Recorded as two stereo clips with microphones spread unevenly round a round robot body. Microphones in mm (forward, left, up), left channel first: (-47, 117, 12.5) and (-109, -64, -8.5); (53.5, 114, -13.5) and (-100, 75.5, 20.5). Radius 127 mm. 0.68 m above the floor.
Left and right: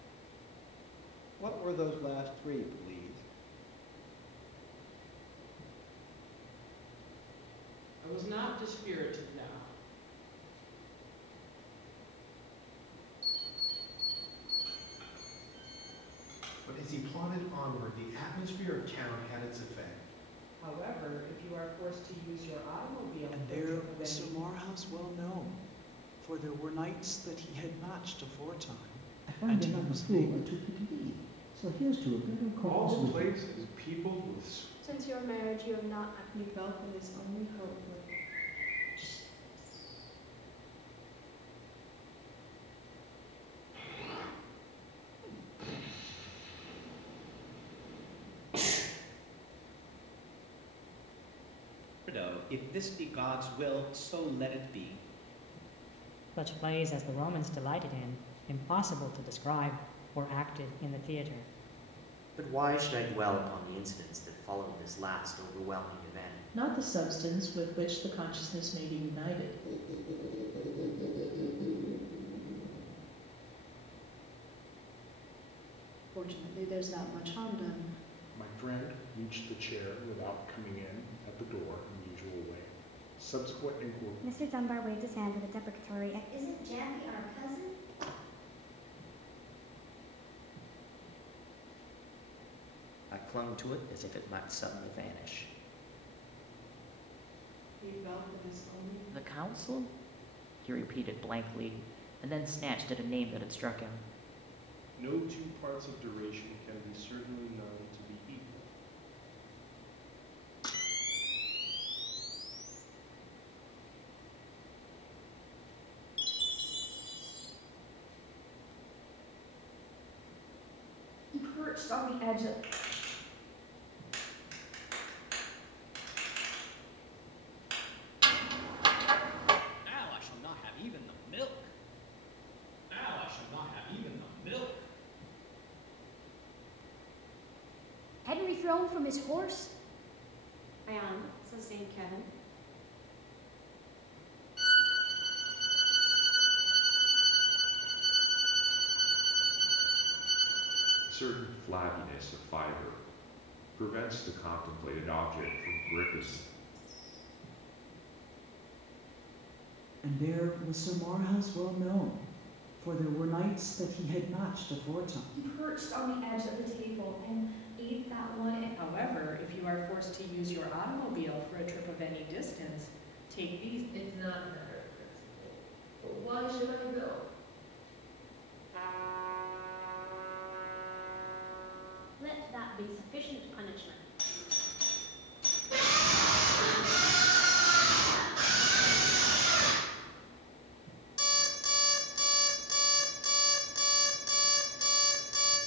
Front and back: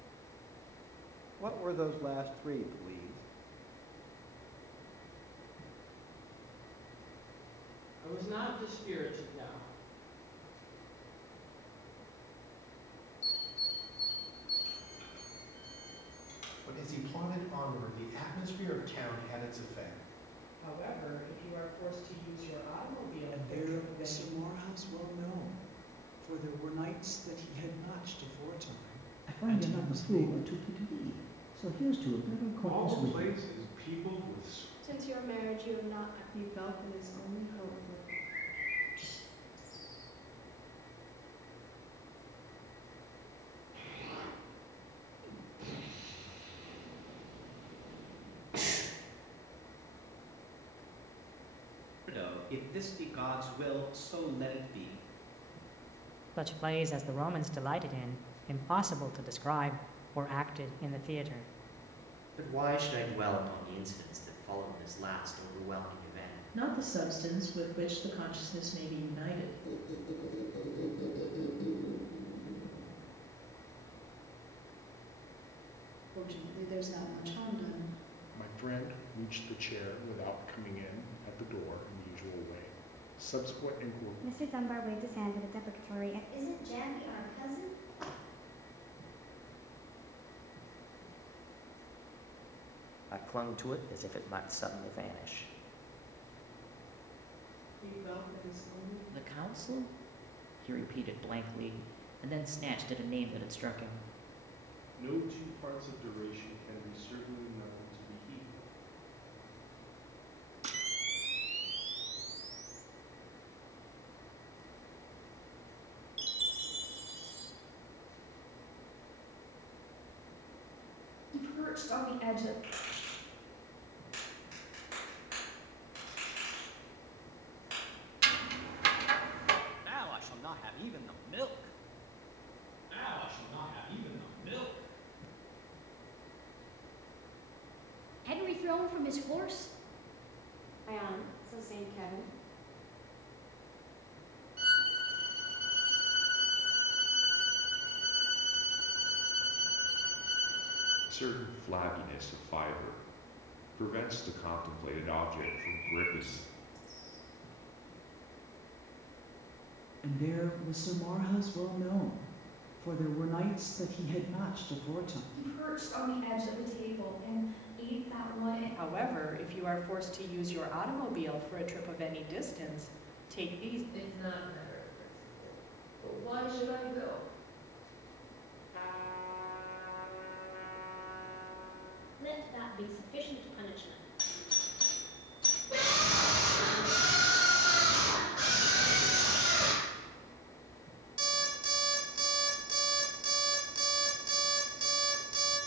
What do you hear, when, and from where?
1.4 s a man speaking: 110° left, 0.9 m
8.0 s a woman speaking: 80° right, 1.7 m
13.2 s an alarm: 30° right, 2 m
16.7 s a man speaking: 80° left, 4 m
20.6 s a woman speaking: 35° right, 2 m
23.3 s a woman speaking: 165° left, 1.3 m
29.3 s a man speaking: 60° right, 0.6 m
32.6 s a man speaking: 140° right, 2 m
34.8 s a woman speaking: 150° left, 2 m
36.3 s a woman speaking: 55° right, 1.0 m
38.1 s a bird: 30° left, 1.8 m
43.7 s an explosion: 155° left, 2 m
48.5 s breathing: 160° right, 1.9 m
52.1 s a man speaking: 135° right, 1.3 m
56.4 s a man speaking: 85° left, 0.6 m
62.4 s a man speaking: straight behind, 1.8 m
66.5 s a woman speaking: 150° right, 1.3 m
69.6 s a squeak: 5° left, 1.8 m
76.2 s a woman speaking: 170° left, 2.5 m
78.3 s a man speaking: 5° left, 0.9 m
84.2 s a woman speaking: 65° right, 0.5 m
86.3 s a woman speaking: 50° right, 3 m
87.9 s a splash: 65° right, 0.7 m
93.1 s a man speaking: 65° left, 0.7 m
97.8 s a woman speaking: 60° right, 2 m
99.1 s a man speaking: straight behind, 0.9 m
105.0 s a man speaking: 100° right, 0.9 m
110.6 s a camera shutter: 145° left, 0.7 m
116.2 s a chime: 135° left, 1.2 m
121.3 s a woman speaking: 15° right, 1.8 m
122.6 s tapping: 100° right, 4.5 m
128.2 s scissors: 165° right, 0.6 m
129.8 s a man speaking: 110° left, 0.8 m
132.9 s a man speaking: 135° right, 1.9 m
138.2 s a woman speaking: straight behind, 1.4 m
140.9 s a woman speaking: 65° right, 1.2 m
144.6 s a violin: 160° left, 2 m
151.1 s a man speaking: 10° left, 0.9 m
155.4 s a bird: 95° left, 2.5 m
160.0 s a woman speaking: 45° right, 0.7 m
165.3 s a woman speaking: 45° right, 2.5 m
168.8 s a woman speaking: 100° left, 2 m
173.9 s a woman speaking: 55° right, 3.5 m
178.7 s a trumpet: 45° right, 0.6 m
182.2 s a woman speaking: 30° right, 1.4 m
184.2 s a doorbell: 10° left, 1.0 m
185.7 s a scream: 85° right, 4 m
191.2 s an alarm clock: 140° left, 2.5 m